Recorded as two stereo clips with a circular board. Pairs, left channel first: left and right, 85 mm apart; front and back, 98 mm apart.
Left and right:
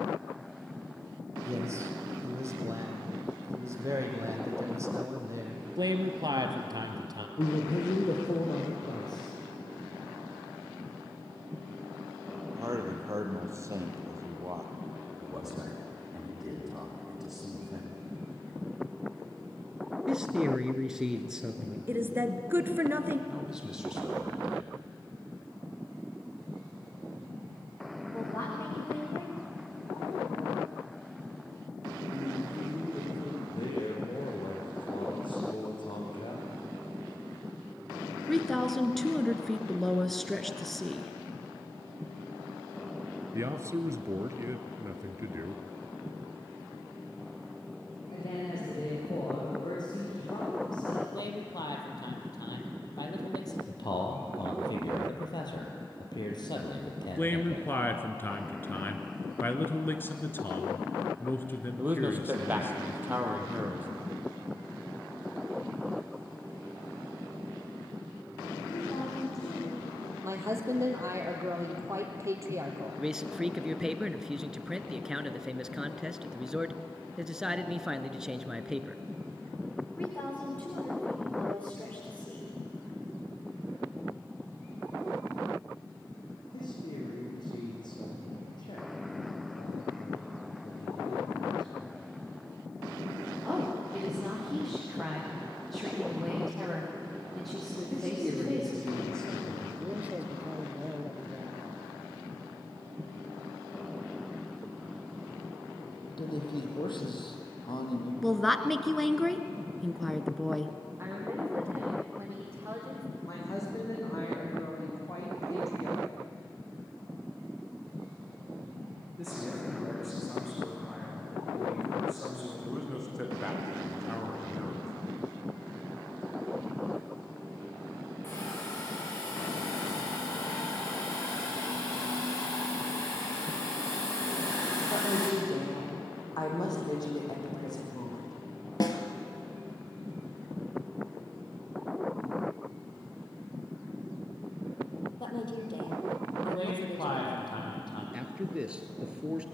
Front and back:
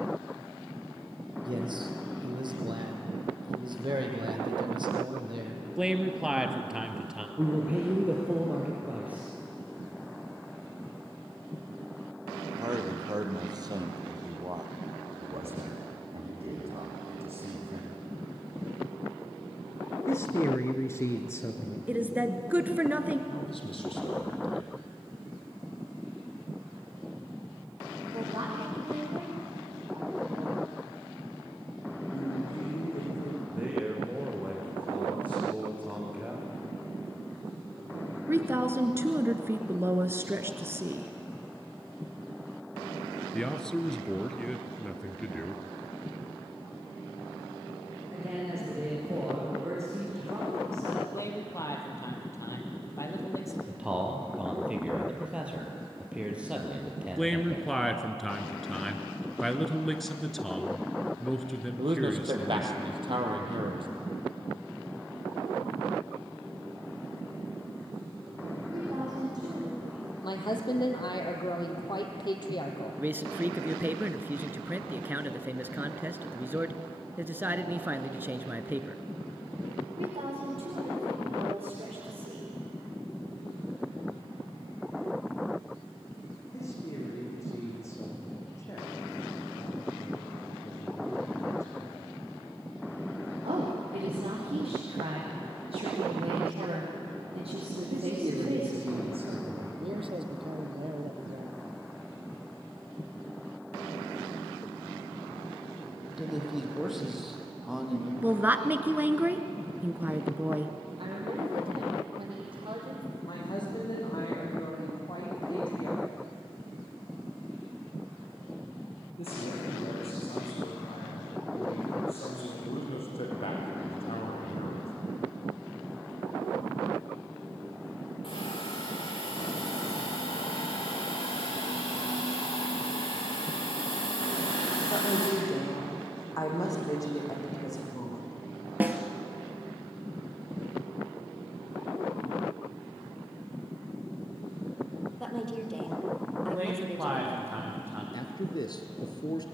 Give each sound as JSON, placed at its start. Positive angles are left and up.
{"t": 1.4, "sound": "a man speaking", "azimuth_deg": -145, "distance_m": 3.5}
{"t": 5.8, "sound": "a man speaking", "azimuth_deg": -100, "distance_m": 2.0}
{"t": 7.4, "sound": "a man speaking", "azimuth_deg": 110, "distance_m": 2.5}
{"t": 12.6, "sound": "a man speaking", "azimuth_deg": -140, "distance_m": 2.5}
{"t": 15.2, "sound": "a man speaking", "azimuth_deg": -175, "distance_m": 7.0}
{"t": 20.1, "sound": "a man speaking", "azimuth_deg": -15, "distance_m": 1.9}
{"t": 21.9, "sound": "a woman speaking", "azimuth_deg": -120, "distance_m": 1.5}
{"t": 23.3, "sound": "a man speaking", "azimuth_deg": -10, "distance_m": 4.5}
{"t": 28.1, "sound": "a woman speaking", "azimuth_deg": 145, "distance_m": 9.5}
{"t": 32.1, "sound": "a man speaking", "azimuth_deg": 20, "distance_m": 6.5}
{"t": 33.4, "sound": "a man speaking", "azimuth_deg": 105, "distance_m": 6.0}
{"t": 38.3, "sound": "a woman speaking", "azimuth_deg": 175, "distance_m": 1.4}
{"t": 43.3, "sound": "a man speaking", "azimuth_deg": -80, "distance_m": 1.3}
{"t": 48.1, "sound": "a man speaking", "azimuth_deg": 120, "distance_m": 6.0}
{"t": 51.1, "sound": "a man speaking", "azimuth_deg": 55, "distance_m": 3.5}
{"t": 53.7, "sound": "a man speaking", "azimuth_deg": 105, "distance_m": 3.0}
{"t": 57.2, "sound": "a man speaking", "azimuth_deg": 85, "distance_m": 1.7}
{"t": 61.8, "sound": "a man speaking", "azimuth_deg": -160, "distance_m": 3.5}
{"t": 68.7, "sound": "a woman speaking", "azimuth_deg": 135, "distance_m": 5.0}
{"t": 70.2, "sound": "a woman speaking", "azimuth_deg": -40, "distance_m": 3.0}
{"t": 73.0, "sound": "a man speaking", "azimuth_deg": -160, "distance_m": 1.1}
{"t": 80.0, "sound": "a woman speaking", "azimuth_deg": 160, "distance_m": 8.5}
{"t": 86.5, "sound": "a man speaking", "azimuth_deg": 60, "distance_m": 6.0}
{"t": 93.5, "sound": "a woman speaking", "azimuth_deg": 180, "distance_m": 5.0}
{"t": 97.9, "sound": "a man speaking", "azimuth_deg": 170, "distance_m": 7.5}
{"t": 99.8, "sound": "a man speaking", "azimuth_deg": -165, "distance_m": 3.0}
{"t": 106.1, "sound": "a man speaking", "azimuth_deg": 95, "distance_m": 4.0}
{"t": 108.2, "sound": "a woman speaking", "azimuth_deg": 175, "distance_m": 1.3}
{"t": 111.0, "sound": "a woman speaking", "azimuth_deg": -150, "distance_m": 5.5}
{"t": 113.2, "sound": "a woman speaking", "azimuth_deg": 40, "distance_m": 7.0}
{"t": 119.2, "sound": "a man speaking", "azimuth_deg": 0, "distance_m": 8.0}
{"t": 122.6, "sound": "a man speaking", "azimuth_deg": 5, "distance_m": 6.0}
{"t": 128.2, "sound": "a hiss", "azimuth_deg": 25, "distance_m": 4.5}
{"t": 134.9, "sound": "a woman speaking", "azimuth_deg": 55, "distance_m": 6.0}
{"t": 138.8, "sound": "a snare drum", "azimuth_deg": 110, "distance_m": 2.0}
{"t": 145.2, "sound": "a woman speaking", "azimuth_deg": 85, "distance_m": 3.0}
{"t": 146.5, "sound": "a man speaking", "azimuth_deg": 115, "distance_m": 5.5}
{"t": 148.1, "sound": "a man speaking", "azimuth_deg": -20, "distance_m": 1.5}